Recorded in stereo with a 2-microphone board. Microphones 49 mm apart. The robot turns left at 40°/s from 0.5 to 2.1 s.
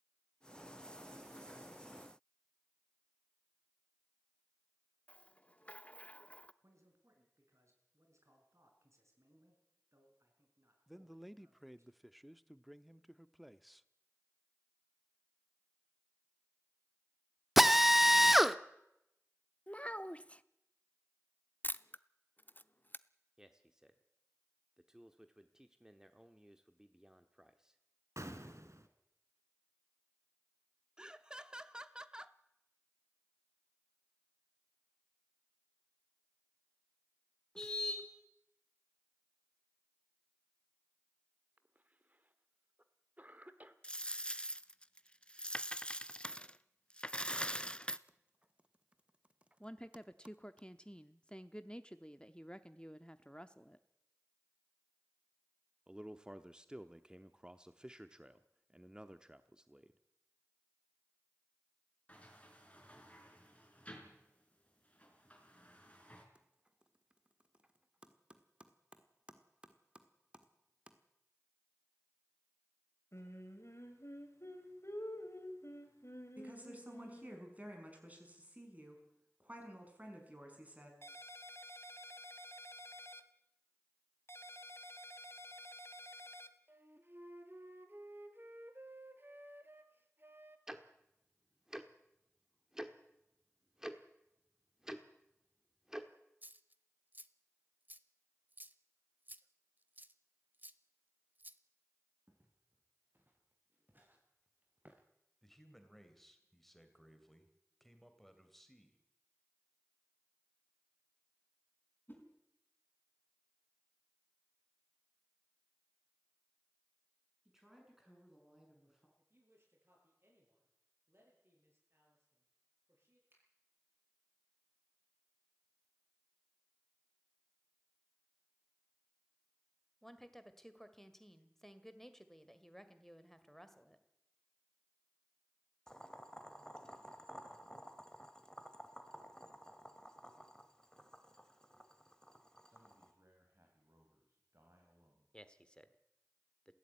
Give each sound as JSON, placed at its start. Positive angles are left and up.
{"t": 5.1, "sound": "a rattle", "side_deg": 25, "distance_m": 0.6}
{"t": 6.6, "sound": "a man speaking", "side_deg": -75, "distance_m": 5.0}
{"t": 10.9, "sound": "a man speaking", "side_deg": 0, "distance_m": 0.7}
{"t": 17.6, "sound": "a drill", "side_deg": -5, "distance_m": 0.7}
{"t": 19.7, "sound": "a child speaking", "side_deg": 25, "distance_m": 0.7}
{"t": 21.6, "sound": "a camera shutter", "side_deg": 40, "distance_m": 0.5}
{"t": 23.4, "sound": "a man speaking", "side_deg": -10, "distance_m": 1.0}
{"t": 28.2, "sound": "an explosion", "side_deg": -80, "distance_m": 1.6}
{"t": 31.0, "sound": "laughter", "side_deg": -15, "distance_m": 0.7}
{"t": 37.5, "sound": "a car horn", "side_deg": 15, "distance_m": 2.5}
{"t": 41.6, "sound": "a cough", "side_deg": -35, "distance_m": 1.5}
{"t": 43.8, "sound": "a dropped coin", "side_deg": 20, "distance_m": 0.5}
{"t": 48.1, "sound": "typing on a keyboard", "side_deg": -25, "distance_m": 0.6}
{"t": 49.6, "sound": "a woman speaking", "side_deg": 20, "distance_m": 0.7}
{"t": 55.9, "sound": "a man speaking", "side_deg": -15, "distance_m": 0.8}
{"t": 62.1, "sound": "a sliding door", "side_deg": 25, "distance_m": 4.0}
{"t": 66.3, "sound": "typing on a keyboard", "side_deg": -20, "distance_m": 1.6}
{"t": 73.1, "sound": "singing", "side_deg": 70, "distance_m": 2.5}
{"t": 76.4, "sound": "a woman speaking", "side_deg": -30, "distance_m": 5.0}
{"t": 81.0, "sound": "a ringtone", "side_deg": 60, "distance_m": 1.2}
{"t": 86.7, "sound": "a flute", "side_deg": -45, "distance_m": 1.5}
{"t": 90.7, "sound": "ticking", "side_deg": -10, "distance_m": 1.4}
{"t": 96.4, "sound": "a dropped coin", "side_deg": -40, "distance_m": 0.8}
{"t": 102.3, "sound": "footsteps", "side_deg": -45, "distance_m": 7.0}
{"t": 105.4, "sound": "a man speaking", "side_deg": 5, "distance_m": 2.5}
{"t": 112.1, "sound": "a whoosh", "side_deg": 35, "distance_m": 5.0}
{"t": 117.5, "sound": "a woman speaking", "side_deg": -10, "distance_m": 6.0}
{"t": 119.2, "sound": "a woman speaking", "side_deg": -55, "distance_m": 9.0}
{"t": 123.3, "sound": "a finger snap", "side_deg": -45, "distance_m": 8.5}
{"t": 130.0, "sound": "a woman speaking", "side_deg": 5, "distance_m": 1.7}
{"t": 135.9, "sound": "boiling", "side_deg": 15, "distance_m": 1.8}
{"t": 142.7, "sound": "a man speaking", "side_deg": -70, "distance_m": 4.0}
{"t": 145.3, "sound": "a man speaking", "side_deg": 20, "distance_m": 1.5}